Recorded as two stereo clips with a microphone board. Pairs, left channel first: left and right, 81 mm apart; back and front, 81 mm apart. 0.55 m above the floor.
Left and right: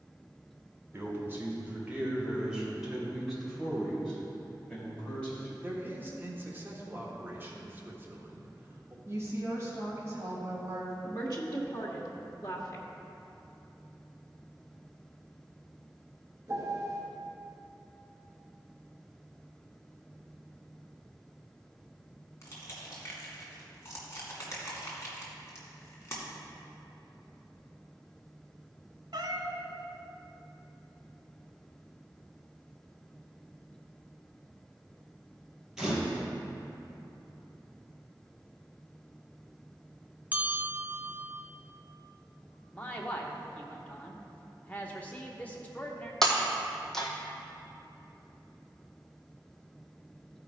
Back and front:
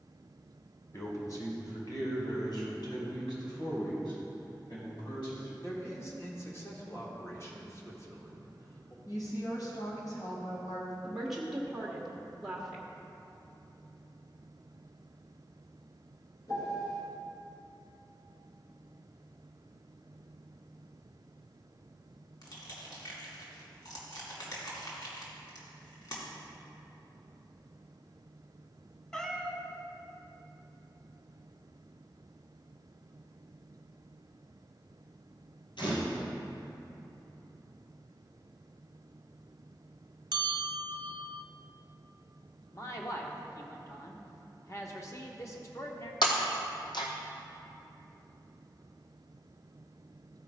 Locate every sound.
0.9 s a man speaking: 140° right, 2 m; by 5.5 s 165° left, 4 m
5.6 s a man speaking: 140° right, 1.6 m
9.1 s a woman speaking: 145° right, 3 m
11.0 s a woman speaking: 85° left, 1.4 m
16.5 s a piano: 140° right, 2 m
22.4 s crushing: 145° left, 2.5 m
29.1 s a cat meowing: 100° right, 1.0 m
35.8 s a camera shutter: 175° right, 2.5 m
40.3 s a bell: 20° right, 0.7 m
42.7 s a man speaking: 155° left, 0.9 m
46.2 s breaking glass: 175° left, 1.4 m